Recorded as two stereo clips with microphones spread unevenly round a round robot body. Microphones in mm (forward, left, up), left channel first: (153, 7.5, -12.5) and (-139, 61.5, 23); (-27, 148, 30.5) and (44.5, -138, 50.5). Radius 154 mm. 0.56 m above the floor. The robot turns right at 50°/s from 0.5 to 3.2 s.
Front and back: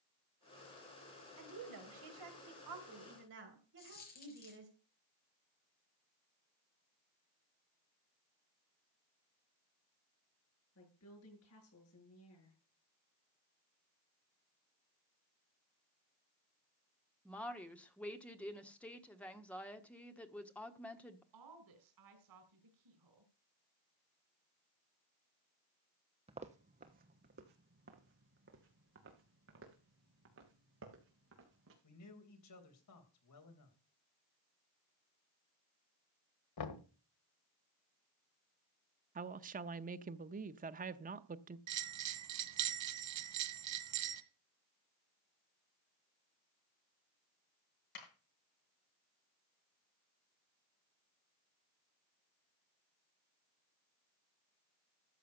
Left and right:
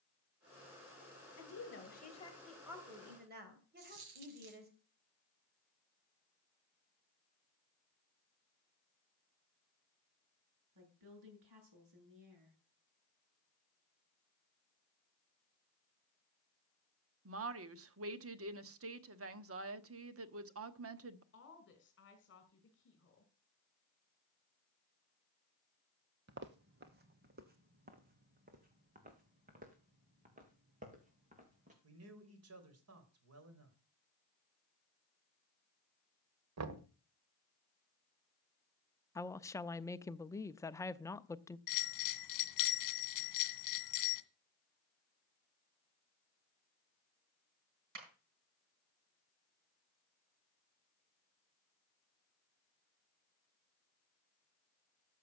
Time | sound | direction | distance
1.4 | a woman speaking | 135° left | 3.5 m
3.8 | a dropped coin | 75° right | 5 m
10.8 | a woman speaking | 55° right | 7.5 m
17.2 | a woman speaking | 85° right | 1.3 m
21.3 | a woman speaking | 155° left | 2.5 m
26.3 | footsteps | 125° right | 1.0 m
31.8 | a man speaking | 40° right | 3.5 m
36.6 | knocking | 35° right | 1.4 m
39.1 | a woman speaking | 150° left | 0.6 m
41.7 | a bell | 135° left | 1.4 m
48.0 | a clap | 40° right | 9 m